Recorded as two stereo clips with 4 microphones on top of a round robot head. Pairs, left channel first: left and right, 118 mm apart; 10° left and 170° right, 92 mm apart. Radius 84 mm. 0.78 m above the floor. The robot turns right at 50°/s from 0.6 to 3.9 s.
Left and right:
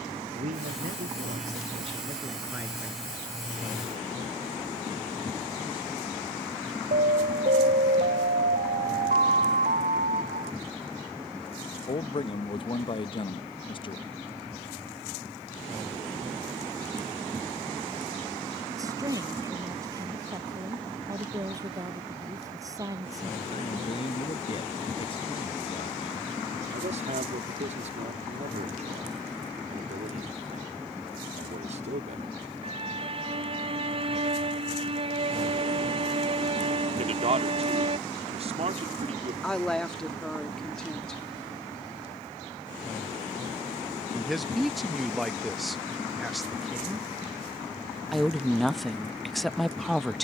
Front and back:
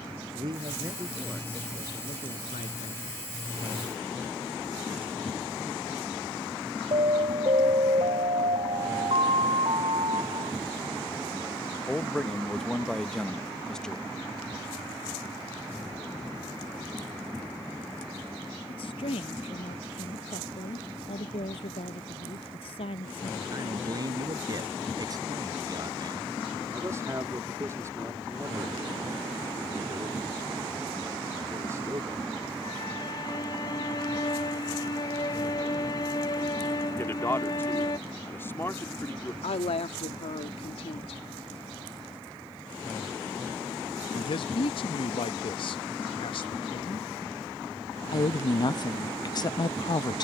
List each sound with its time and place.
0.3 s a man speaking: 115° right; by 3.2 s 15° left
6.9 s an alarm: 120° right
11.9 s a man speaking: 90° left
18.7 s a woman speaking: 30° right
23.5 s a man speaking: 145° left
26.7 s a man speaking: 105° right
32.6 s a violin: 50° right
37.0 s a man speaking: 60° right
39.4 s a woman speaking: 5° left
44.1 s a man speaking: straight ahead
48.1 s a woman speaking: straight ahead